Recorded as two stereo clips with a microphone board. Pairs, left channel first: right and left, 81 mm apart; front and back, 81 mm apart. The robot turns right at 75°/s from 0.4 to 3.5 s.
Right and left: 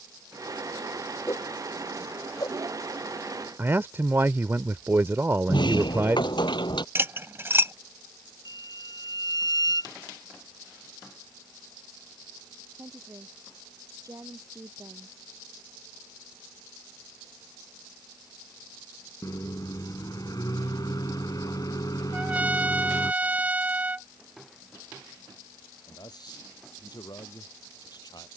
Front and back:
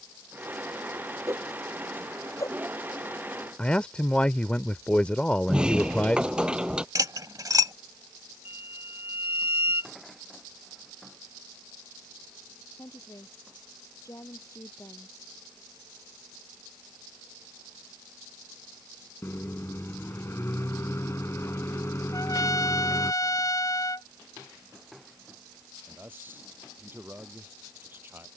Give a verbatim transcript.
I asked him why he went with boys at all, and he replied, twenty-three. German speed bones. And us, Peter Rugg, child.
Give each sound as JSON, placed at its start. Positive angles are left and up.
{"t": 1.3, "sound": "a whoosh", "azimuth_deg": -135}
{"t": 3.6, "sound": "a man speaking", "azimuth_deg": 65}
{"t": 5.5, "sound": "a sliding door", "azimuth_deg": -100}
{"t": 7.0, "sound": "cutlery clinking", "azimuth_deg": 145}
{"t": 8.4, "sound": "a violin", "azimuth_deg": -125}
{"t": 12.8, "sound": "a woman speaking", "azimuth_deg": 45}
{"t": 19.2, "sound": "a microwave", "azimuth_deg": -55}
{"t": 22.1, "sound": "a trumpet", "azimuth_deg": 25}
{"t": 25.9, "sound": "a man speaking", "azimuth_deg": -115}